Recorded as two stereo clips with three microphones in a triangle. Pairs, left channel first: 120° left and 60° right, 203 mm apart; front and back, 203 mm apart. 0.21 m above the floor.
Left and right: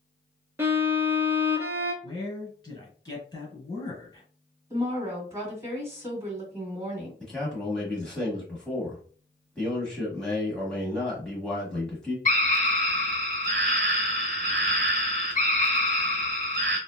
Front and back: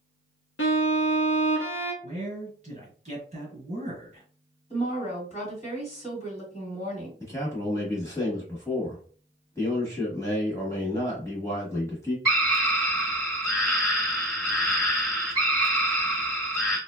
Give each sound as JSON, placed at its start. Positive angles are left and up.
{"t": 0.6, "sound": "a violin", "azimuth_deg": 20, "distance_m": 0.6}
{"t": 2.0, "sound": "a man speaking", "azimuth_deg": 170, "distance_m": 1.8}
{"t": 4.7, "sound": "a woman speaking", "azimuth_deg": 5, "distance_m": 1.8}
{"t": 7.2, "sound": "a man speaking", "azimuth_deg": 40, "distance_m": 1.0}
{"t": 12.2, "sound": "a scream", "azimuth_deg": 90, "distance_m": 1.9}